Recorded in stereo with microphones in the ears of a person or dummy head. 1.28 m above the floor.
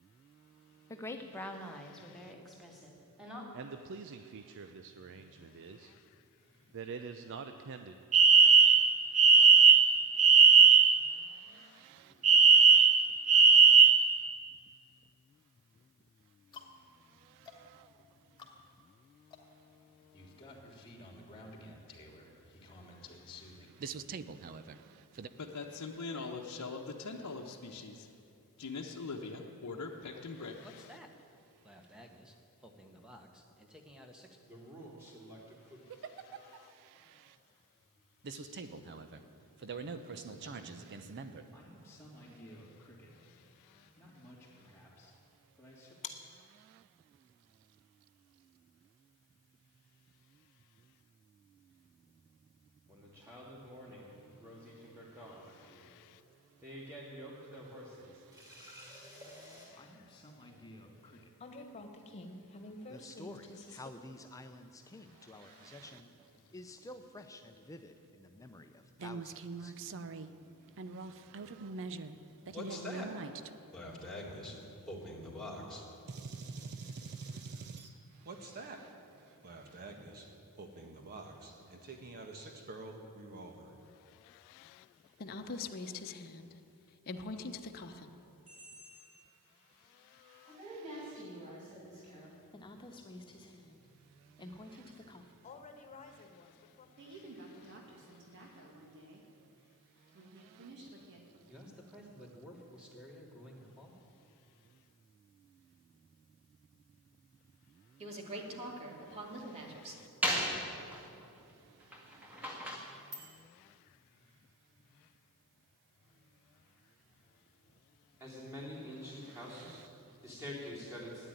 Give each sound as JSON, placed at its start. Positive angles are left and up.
{"t": 0.9, "sound": "a woman speaking", "side_deg": 15, "distance_m": 1.0}
{"t": 3.5, "sound": "a man speaking", "side_deg": -60, "distance_m": 0.6}
{"t": 8.1, "sound": "a fire alarm", "side_deg": -35, "distance_m": 1.2}
{"t": 16.5, "sound": "ticking", "side_deg": 25, "distance_m": 2.0}
{"t": 20.1, "sound": "a man speaking", "side_deg": 25, "distance_m": 3.5}
{"t": 23.8, "sound": "a man speaking", "side_deg": -45, "distance_m": 0.7}
{"t": 25.4, "sound": "a man speaking", "side_deg": 75, "distance_m": 1.1}
{"t": 30.6, "sound": "a man speaking", "side_deg": -5, "distance_m": 1.3}
{"t": 34.5, "sound": "a man speaking", "side_deg": -10, "distance_m": 4.0}
{"t": 35.9, "sound": "a giggle", "side_deg": -55, "distance_m": 0.7}
{"t": 38.2, "sound": "a man speaking", "side_deg": -50, "distance_m": 1.0}
{"t": 41.5, "sound": "a man speaking", "side_deg": 10, "distance_m": 3.0}
{"t": 46.0, "sound": "chewing", "side_deg": 35, "distance_m": 0.8}
{"t": 52.9, "sound": "a man speaking", "side_deg": -10, "distance_m": 2.0}
{"t": 58.3, "sound": "a running tap", "side_deg": -20, "distance_m": 2.5}
{"t": 59.8, "sound": "a man speaking", "side_deg": 20, "distance_m": 2.0}
{"t": 61.4, "sound": "a woman speaking", "side_deg": 30, "distance_m": 1.5}
{"t": 62.9, "sound": "a man speaking", "side_deg": 15, "distance_m": 0.8}
{"t": 69.0, "sound": "a woman speaking", "side_deg": -65, "distance_m": 0.8}
{"t": 72.5, "sound": "a man speaking", "side_deg": 5, "distance_m": 3.5}
{"t": 76.1, "sound": "a gunshot", "side_deg": -50, "distance_m": 0.7}
{"t": 78.2, "sound": "a man speaking", "side_deg": -50, "distance_m": 1.8}
{"t": 85.2, "sound": "a woman speaking", "side_deg": 50, "distance_m": 1.2}
{"t": 88.5, "sound": "a bell", "side_deg": -40, "distance_m": 3.5}
{"t": 90.5, "sound": "a woman speaking", "side_deg": -40, "distance_m": 7.5}
{"t": 92.5, "sound": "a woman speaking", "side_deg": 20, "distance_m": 1.3}
{"t": 95.4, "sound": "a woman speaking", "side_deg": 35, "distance_m": 1.3}
{"t": 97.0, "sound": "a woman speaking", "side_deg": -60, "distance_m": 2.0}
{"t": 101.5, "sound": "a man speaking", "side_deg": -5, "distance_m": 3.0}
{"t": 108.0, "sound": "a woman speaking", "side_deg": -30, "distance_m": 2.5}
{"t": 110.2, "sound": "a door slam", "side_deg": -10, "distance_m": 1.8}
{"t": 113.1, "sound": "a bicycle bell", "side_deg": -30, "distance_m": 4.5}
{"t": 118.2, "sound": "a man speaking", "side_deg": -15, "distance_m": 3.5}